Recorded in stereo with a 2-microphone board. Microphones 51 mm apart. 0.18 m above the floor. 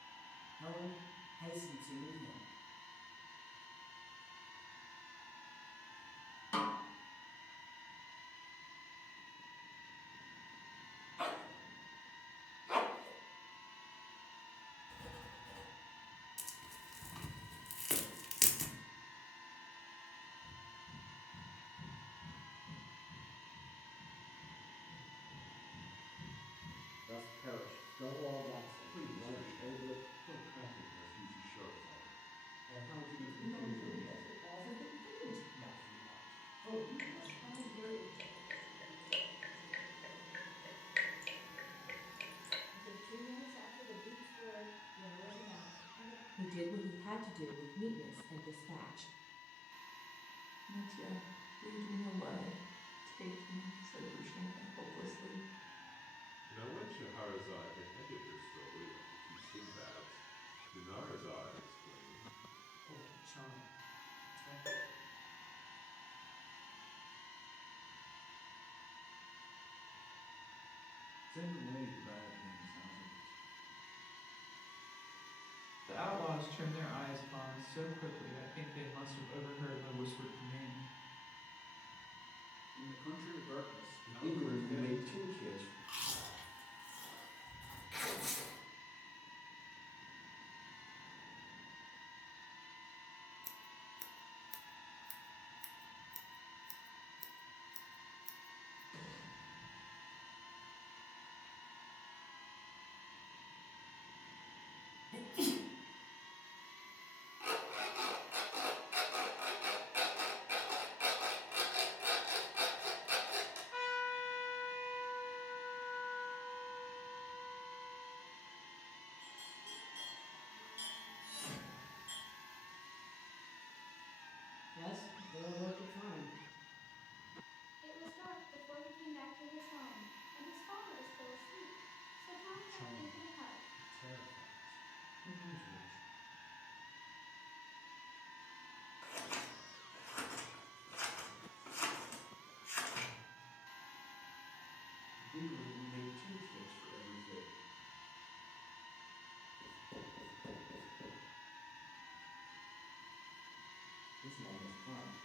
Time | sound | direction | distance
0.6 | a man speaking | 35° right (ahead or behind) | 1.4 m
6.5 | a snare drum | 60° left (ahead or behind) | 1.0 m
11.2 | a zipper | 20° right (ahead or behind) | 0.9 m
14.9 | writing | 35° left (ahead or behind) | 2 m
16.4 | tearing paper | 5° left (ahead or behind) | 0.5 m
20.4 | breathing | 35° left (ahead or behind) | 0.7 m
27.0 | a man speaking | 55° right (ahead or behind) | 1.9 m
28.9 | a man speaking | 10° left (ahead or behind) | 1.1 m
33.2 | a man speaking | 20° right (ahead or behind) | 1.4 m
37.0 | dripping | 20° left (ahead or behind) | 0.6 m
42.7 | a woman speaking | 50° right (ahead or behind) | 1.6 m
46.4 | a woman speaking | 10° right (ahead or behind) | 1.0 m
50.7 | a woman speaking | 10° left (ahead or behind) | 1.2 m
56.5 | a man speaking | 25° right (ahead or behind) | 1.4 m
63.1 | a man speaking | centre (ahead or behind) | 1.3 m
64.7 | a piano | 60° left (ahead or behind) | 0.9 m
71.3 | a man speaking | 30° right (ahead or behind) | 1.5 m
75.9 | a woman speaking | 30° right (ahead or behind) | 1.2 m
82.8 | a man speaking | 15° left (ahead or behind) | 1.0 m
84.1 | a man speaking | 25° right (ahead or behind) | 1.6 m
85.8 | chewing | 30° right (ahead or behind) | 1.0 m
87.9 | tearing paper | 5° right (ahead or behind) | 0.9 m
93.4 | scissors | 5° left (ahead or behind) | 0.5 m
98.9 | an explosion | 10° left (ahead or behind) | 0.9 m
105.1 | a sneeze | 25° right (ahead or behind) | 1.1 m
107.4 | an alarm clock | 50° right (ahead or behind) | 0.9 m
113.7 | a trumpet | 10° right (ahead or behind) | 1.5 m
119.2 | a bell | 55° right (ahead or behind) | 1.4 m
121.2 | a thud | 55° right (ahead or behind) | 1.6 m
124.8 | a man speaking | 15° left (ahead or behind) | 1.0 m
127.8 | a woman speaking | 15° left (ahead or behind) | 1.1 m
132.5 | a man speaking | 45° left (ahead or behind) | 1.4 m
139.0 | scissors | 50° left (ahead or behind) | 0.7 m
145.2 | a man speaking | 10° left (ahead or behind) | 1.5 m
149.6 | writing | 40° right (ahead or behind) | 1.8 m
154.2 | a man speaking | 30° left (ahead or behind) | 1.6 m